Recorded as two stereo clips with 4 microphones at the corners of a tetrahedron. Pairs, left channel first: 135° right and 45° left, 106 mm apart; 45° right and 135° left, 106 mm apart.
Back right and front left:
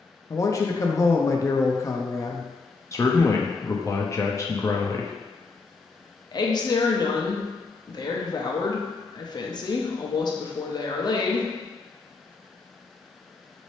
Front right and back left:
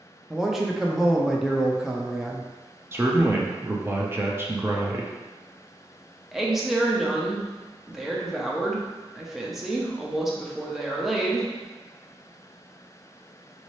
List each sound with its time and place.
0.3 s a man speaking: 140° right, 0.5 m
2.9 s a man speaking: 175° right, 0.6 m
6.3 s a woman speaking: 140° right, 0.7 m